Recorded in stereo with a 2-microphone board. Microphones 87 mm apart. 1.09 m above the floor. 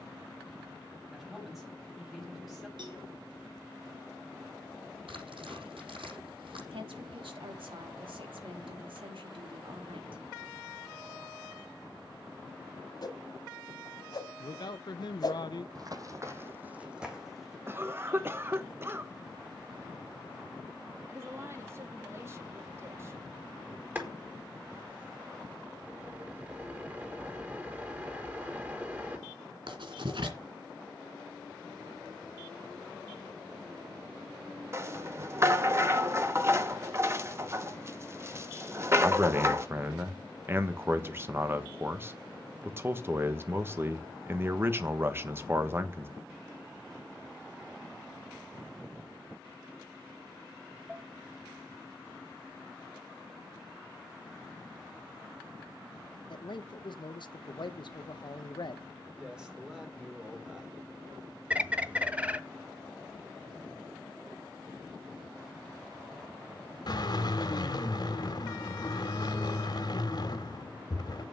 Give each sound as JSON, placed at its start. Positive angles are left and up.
{"t": 1.1, "sound": "a man speaking", "side_deg": -5, "distance_m": 3.0}
{"t": 2.8, "sound": "a cowbell", "side_deg": -60, "distance_m": 5.0}
{"t": 5.1, "sound": "tearing paper", "side_deg": -75, "distance_m": 7.0}
{"t": 6.7, "sound": "a woman speaking", "side_deg": -75, "distance_m": 2.5}
{"t": 13.0, "sound": "a whoosh", "side_deg": 50, "distance_m": 1.5}
{"t": 14.4, "sound": "a man speaking", "side_deg": 55, "distance_m": 0.5}
{"t": 15.8, "sound": "running footsteps", "side_deg": -50, "distance_m": 1.7}
{"t": 17.7, "sound": "a cough", "side_deg": -25, "distance_m": 0.6}
{"t": 21.1, "sound": "a woman speaking", "side_deg": -30, "distance_m": 1.9}
{"t": 23.9, "sound": "boiling", "side_deg": -25, "distance_m": 4.5}
{"t": 29.7, "sound": "writing", "side_deg": -70, "distance_m": 2.5}
{"t": 34.7, "sound": "a rattle", "side_deg": -30, "distance_m": 1.1}
{"t": 39.0, "sound": "a man speaking", "side_deg": -30, "distance_m": 1.3}
{"t": 50.9, "sound": "dishes clattering", "side_deg": -15, "distance_m": 3.5}
{"t": 56.3, "sound": "a man speaking", "side_deg": 60, "distance_m": 1.1}
{"t": 59.2, "sound": "a man speaking", "side_deg": -10, "distance_m": 3.5}
{"t": 61.5, "sound": "a bird", "side_deg": -15, "distance_m": 0.8}
{"t": 66.9, "sound": "a drill", "side_deg": 50, "distance_m": 2.0}